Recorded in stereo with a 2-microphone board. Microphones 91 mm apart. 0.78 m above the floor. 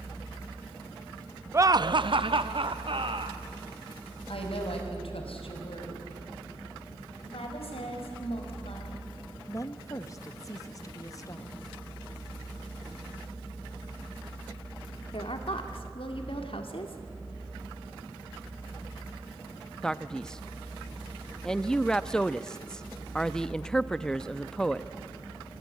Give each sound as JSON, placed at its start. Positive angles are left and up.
{"t": 1.5, "sound": "laughter", "side_deg": -25, "distance_m": 0.5}
{"t": 4.3, "sound": "a woman speaking", "side_deg": 70, "distance_m": 4.0}
{"t": 7.2, "sound": "a woman speaking", "side_deg": 80, "distance_m": 4.5}
{"t": 9.5, "sound": "a woman speaking", "side_deg": 35, "distance_m": 1.0}
{"t": 15.1, "sound": "a woman speaking", "side_deg": 65, "distance_m": 2.0}
{"t": 19.8, "sound": "a man speaking", "side_deg": 10, "distance_m": 0.7}